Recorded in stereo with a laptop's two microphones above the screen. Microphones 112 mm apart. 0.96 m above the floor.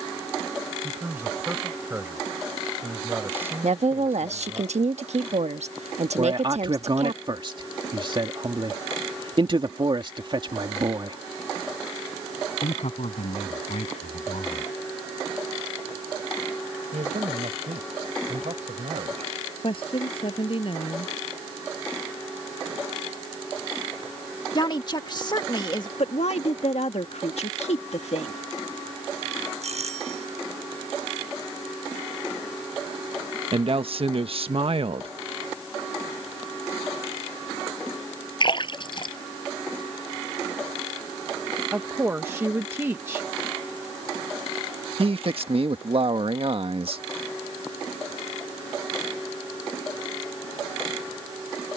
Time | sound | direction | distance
0.8 | a man speaking | 20° right (ahead or behind) | ?
3.6 | a woman speaking | 80° right | ?
6.2 | a man speaking | 45° right (ahead or behind) | ?
12.6 | a man speaking | 85° left | ?
16.9 | a man speaking | 75° right (ahead or behind) | ?
19.6 | a woman speaking | 50° left (ahead or behind) | ?
24.6 | a woman speaking | 40° left (ahead or behind) | ?
26.0 | a woman speaking | 75° left (ahead or behind) | ?
29.6 | a doorbell | 80° right | ?
33.5 | a woman speaking | 55° right (ahead or behind) | ?
38.4 | a splash | 45° left (ahead or behind) | ?
41.7 | a woman speaking | 20° right (ahead or behind) | ?
45.0 | a man speaking | 55° right (ahead or behind) | ?